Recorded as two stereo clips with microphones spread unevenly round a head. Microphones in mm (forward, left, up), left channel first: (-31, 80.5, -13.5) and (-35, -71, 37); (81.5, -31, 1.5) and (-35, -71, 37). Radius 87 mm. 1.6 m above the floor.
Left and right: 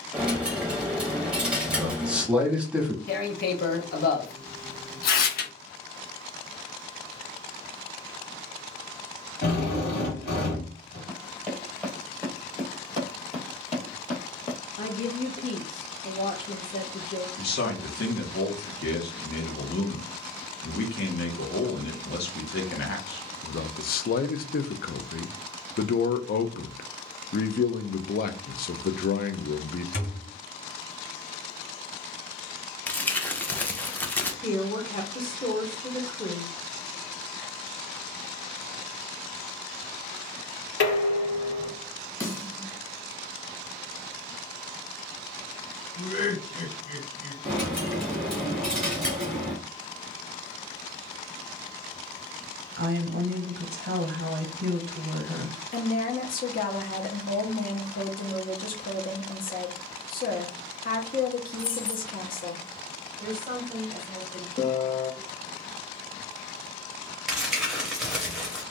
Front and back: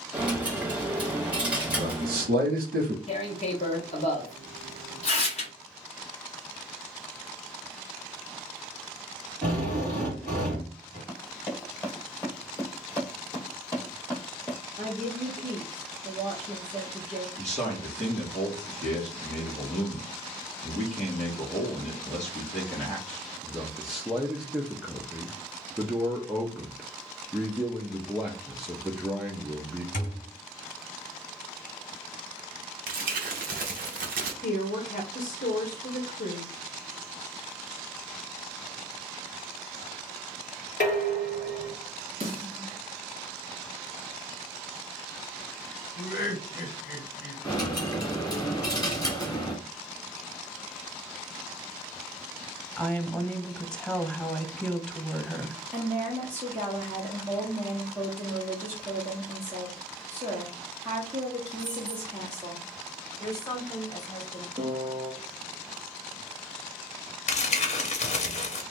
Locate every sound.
0.1 s a dropped coin: 130° right, 0.9 m
1.7 s a man speaking: 175° right, 1.0 m
3.1 s tearing paper: 65° left, 0.8 m
9.4 s a drill: 110° left, 1.7 m
11.1 s running footsteps: 60° right, 1.7 m; by 14.6 s 95° left, 1.9 m
14.8 s a woman speaking: 135° left, 0.6 m
17.4 s a man speaking: 115° left, 1.2 m
23.4 s a man speaking: 125° left, 0.5 m
29.9 s a thud: 50° left, 2 m
32.9 s crumpling: 170° left, 0.6 m
34.4 s a woman speaking: 20° left, 0.8 m
40.8 s dishes clattering: 75° left, 1.4 m
42.2 s a snare drum: 175° left, 1.5 m
46.0 s laughter: 35° left, 1.6 m
47.4 s a dropped coin: 40° right, 1.6 m
52.8 s a woman speaking: 65° right, 0.9 m
55.7 s a woman speaking: 125° left, 1.0 m
61.6 s keys jangling: 150° left, 0.6 m
63.2 s a woman speaking: 45° right, 0.9 m
64.6 s a piano: 145° left, 0.5 m
67.3 s crumpling: 15° right, 0.8 m